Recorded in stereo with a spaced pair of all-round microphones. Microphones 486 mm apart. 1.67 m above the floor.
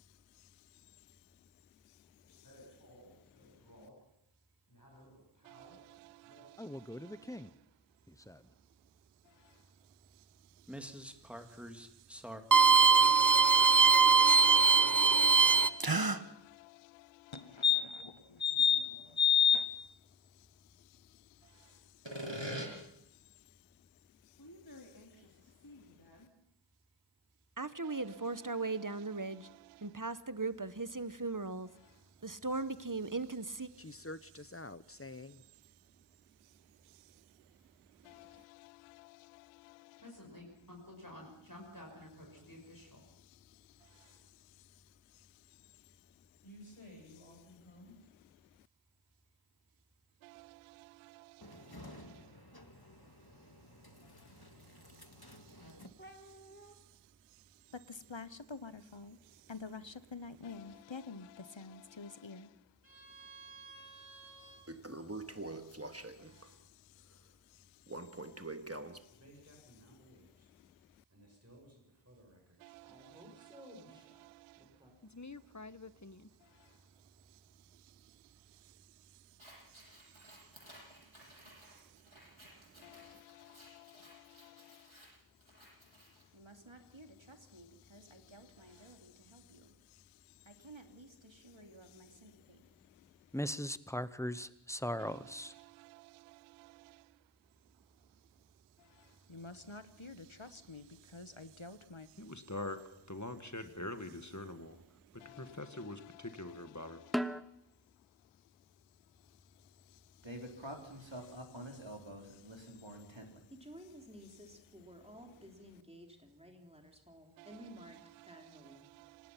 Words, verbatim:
I will go to the king, he said. Missus Parker's sorry. After we had forced our way down the ridge and past the group of hissing fumaroles, the storm became inconceivable. She searched us out, saying, Presently, Uncle John jumped up and approached the official. You say you often come? But the splash of the waterfall and the rush of the night wind deadened the sounds to his ear. The Gerber toilet flushing. one point two eight gallons. To me, your pride of opinion. You must not fear to trust me because I doubt my ability to help you. I can at least assure you of my sympathy. Missus Parker's sorrows. You must not fear to trust me because I doubt my... It was dark, the long shed barely discernible, but the professor was particular about her. David propped himself up on his elbows and listened more intently. He joined his nieces, who were all busy engaged in writing letters home, and remarked casually,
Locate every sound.
2.2 s a man speaking: 40° left (ahead or behind), 9.5 m
6.6 s a man speaking: 5° left (ahead or behind), 0.6 m
10.7 s a man speaking: centre (ahead or behind), 1.9 m
12.5 s a violin: 40° right (ahead or behind), 0.6 m
15.8 s a gasp: 45° right (ahead or behind), 0.9 m
17.3 s a fire alarm: 70° left (ahead or behind), 1.3 m
22.1 s sawing: 60° right (ahead or behind), 5.5 m
24.4 s a woman speaking: 50° left (ahead or behind), 3 m
27.6 s a woman speaking: 40° right (ahead or behind), 0.9 m
33.8 s a woman speaking: 30° left (ahead or behind), 0.7 m
40.0 s a woman speaking: 45° left (ahead or behind), 5.5 m
46.4 s a woman speaking: 75° left (ahead or behind), 9 m
51.4 s a cupboard door: 50° left (ahead or behind), 1.8 m
56.0 s a cat meowing: 20° left (ahead or behind), 1.9 m
57.7 s a woman speaking: 65° left (ahead or behind), 1.0 m
62.8 s a violin: 65° right (ahead or behind), 10 m
64.7 s a toilet flushing: 30° right (ahead or behind), 1.1 m
69.1 s a man speaking: 30° right (ahead or behind), 8 m
72.8 s a woman speaking: 10° right (ahead or behind), 7.5 m
75.0 s a woman speaking: 35° left (ahead or behind), 0.8 m
79.4 s scissors: 70° right (ahead or behind), 9.5 m
86.3 s a woman speaking: 65° right (ahead or behind), 2.5 m
93.3 s a man speaking: 5° left (ahead or behind), 0.8 m
99.3 s a woman speaking: 70° left (ahead or behind), 1.4 m
102.2 s a man speaking: 35° left (ahead or behind), 1.6 m
107.1 s a snare drum: centre (ahead or behind), 0.8 m
110.2 s a man speaking: 65° right (ahead or behind), 4 m
113.5 s a woman speaking: 10° right (ahead or behind), 3.5 m